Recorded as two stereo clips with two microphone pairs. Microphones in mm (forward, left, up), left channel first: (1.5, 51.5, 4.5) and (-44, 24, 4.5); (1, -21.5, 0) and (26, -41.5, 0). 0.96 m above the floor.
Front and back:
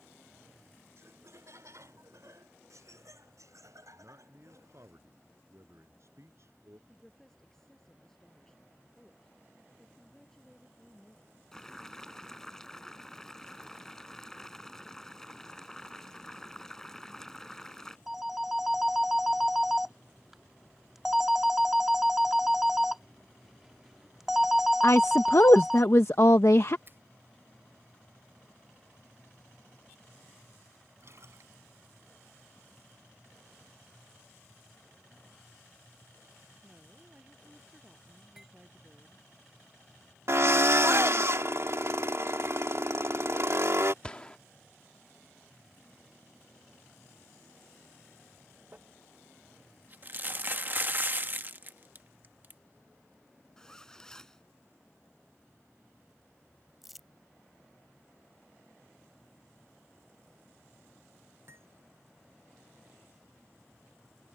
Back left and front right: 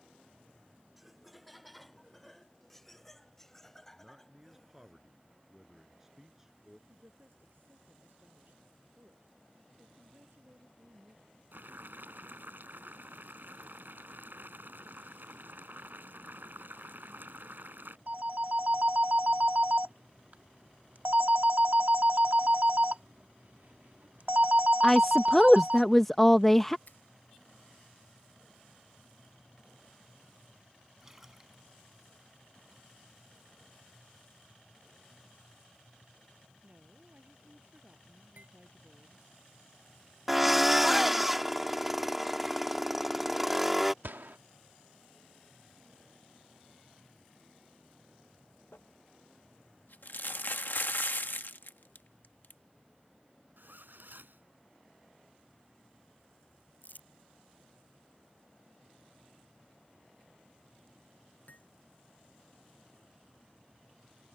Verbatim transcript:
Not near poverty, whether in speech or... The first accepted establishment of poet is congratulated on I suppose that was all they had.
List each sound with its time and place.
1.0 s laughter: 120° right; by 4.9 s 140° right
3.9 s a man speaking: 115° right
6.9 s a woman speaking: 50° right
11.5 s boiling: 50° right
18.1 s a phone ringing: 65° right
24.8 s a woman speaking: 60° left
26.9 s a finger snap: 165° left
31.0 s a splash: 115° right
36.6 s a woman speaking: 85° right
38.4 s cutlery clinking: 65° right
40.3 s a drill: 120° right
44.0 s a gunshot: 40° right
48.7 s crumpling: 155° left
53.6 s a zipper: 45° right
56.8 s crumpling: 125° left
61.5 s cutlery clinking: 175° left